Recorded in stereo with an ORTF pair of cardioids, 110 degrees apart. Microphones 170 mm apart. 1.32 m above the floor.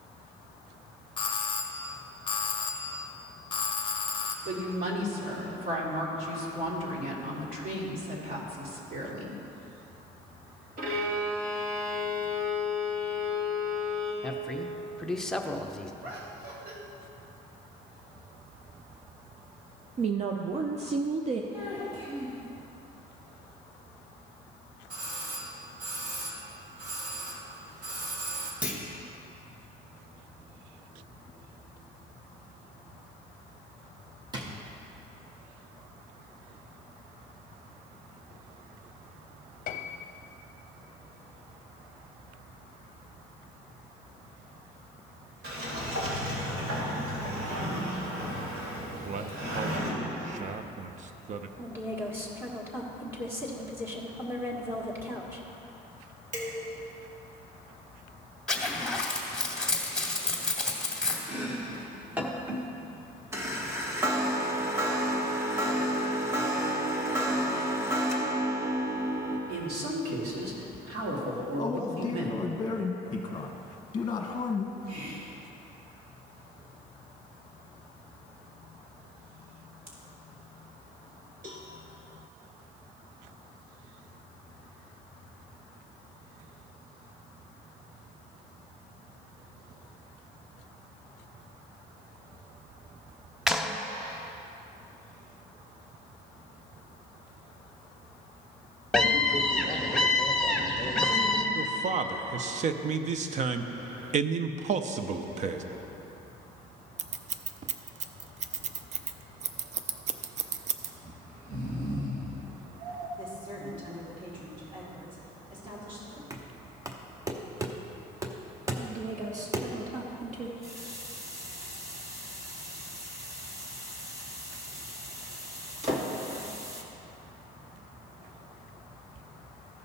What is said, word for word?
"Will you money, sir, for I marked you squandering it on the train," said Patsy severely. Effie, produce several of these. Me not one single day. Diego struggled up into a sitting position on the red velvet couch. In some cases, powerful or wealthy men are bearing a crime. Do not harm me. Father has set me this time an impossible test. This certain time of the patronage of Edwards established Diego struggled up into it.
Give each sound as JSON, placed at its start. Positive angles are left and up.
{"t": 1.2, "sound": "a doorbell", "azimuth_deg": 30, "distance_m": 0.8}
{"t": 4.5, "sound": "a woman speaking", "azimuth_deg": -60, "distance_m": 3.5}
{"t": 10.8, "sound": "a violin", "azimuth_deg": -50, "distance_m": 2.5}
{"t": 14.2, "sound": "a man speaking", "azimuth_deg": 5, "distance_m": 0.8}
{"t": 16.0, "sound": "laughter", "azimuth_deg": -70, "distance_m": 2.5}
{"t": 20.0, "sound": "a woman speaking", "azimuth_deg": -40, "distance_m": 0.6}
{"t": 21.5, "sound": "a child speaking", "azimuth_deg": -40, "distance_m": 1.8}
{"t": 24.9, "sound": "a doorbell", "azimuth_deg": -55, "distance_m": 1.9}
{"t": 28.6, "sound": "a clunk", "azimuth_deg": -10, "distance_m": 1.4}
{"t": 34.3, "sound": "a drawer", "azimuth_deg": -25, "distance_m": 1.3}
{"t": 39.7, "sound": "a piano", "azimuth_deg": 55, "distance_m": 0.6}
{"t": 45.4, "sound": "a sliding door", "azimuth_deg": -65, "distance_m": 3.5}
{"t": 48.9, "sound": "a man speaking", "azimuth_deg": -45, "distance_m": 0.7}
{"t": 51.6, "sound": "a woman speaking", "azimuth_deg": -15, "distance_m": 1.7}
{"t": 56.3, "sound": "dishes clattering", "azimuth_deg": -50, "distance_m": 1.5}
{"t": 58.5, "sound": "a zipper", "azimuth_deg": 5, "distance_m": 1.9}
{"t": 61.3, "sound": "chopping", "azimuth_deg": -10, "distance_m": 1.0}
{"t": 63.3, "sound": "a chime", "azimuth_deg": -15, "distance_m": 1.4}
{"t": 69.5, "sound": "a man speaking", "azimuth_deg": -70, "distance_m": 2.5}
{"t": 71.6, "sound": "a man speaking", "azimuth_deg": 25, "distance_m": 1.3}
{"t": 74.9, "sound": "whispering", "azimuth_deg": -55, "distance_m": 3.0}
{"t": 79.9, "sound": "a pop", "azimuth_deg": -60, "distance_m": 3.5}
{"t": 81.4, "sound": "a cowbell", "azimuth_deg": -50, "distance_m": 2.0}
{"t": 93.5, "sound": "a clap", "azimuth_deg": -5, "distance_m": 0.6}
{"t": 98.9, "sound": "a scream", "azimuth_deg": 5, "distance_m": 1.4}
{"t": 101.5, "sound": "a man speaking", "azimuth_deg": -45, "distance_m": 0.7}
{"t": 107.0, "sound": "scissors", "azimuth_deg": -45, "distance_m": 0.5}
{"t": 111.0, "sound": "snoring", "azimuth_deg": -55, "distance_m": 2.0}
{"t": 113.2, "sound": "a woman speaking", "azimuth_deg": -45, "distance_m": 2.5}
{"t": 116.3, "sound": "knocking", "azimuth_deg": -20, "distance_m": 0.7}
{"t": 118.8, "sound": "a woman speaking", "azimuth_deg": -50, "distance_m": 1.9}
{"t": 120.6, "sound": "a running tap", "azimuth_deg": -20, "distance_m": 1.3}
{"t": 125.8, "sound": "a door slam", "azimuth_deg": -40, "distance_m": 2.0}